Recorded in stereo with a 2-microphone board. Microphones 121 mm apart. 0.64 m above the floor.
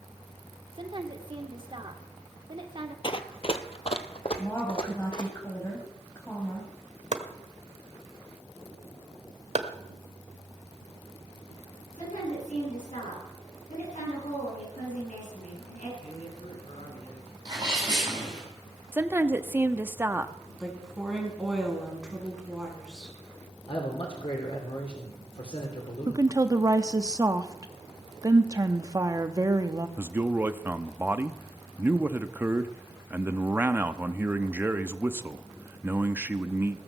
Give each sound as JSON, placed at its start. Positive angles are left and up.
{"t": 0.7, "sound": "a woman speaking", "side_deg": -40, "distance_m": 1.7}
{"t": 3.0, "sound": "running footsteps", "side_deg": 45, "distance_m": 0.9}
{"t": 4.4, "sound": "a woman speaking", "side_deg": 25, "distance_m": 3.5}
{"t": 7.1, "sound": "chopping", "side_deg": -70, "distance_m": 1.3}
{"t": 11.9, "sound": "a woman speaking", "side_deg": 80, "distance_m": 8.5}
{"t": 16.0, "sound": "a man speaking", "side_deg": 60, "distance_m": 8.5}
{"t": 17.4, "sound": "a sneeze", "side_deg": -30, "distance_m": 4.5}
{"t": 18.9, "sound": "a woman speaking", "side_deg": -20, "distance_m": 0.7}
{"t": 20.6, "sound": "a woman speaking", "side_deg": 0, "distance_m": 6.0}
{"t": 23.7, "sound": "a man speaking", "side_deg": 50, "distance_m": 2.5}
{"t": 26.1, "sound": "a woman speaking", "side_deg": -30, "distance_m": 0.7}
{"t": 30.0, "sound": "a man speaking", "side_deg": -15, "distance_m": 0.5}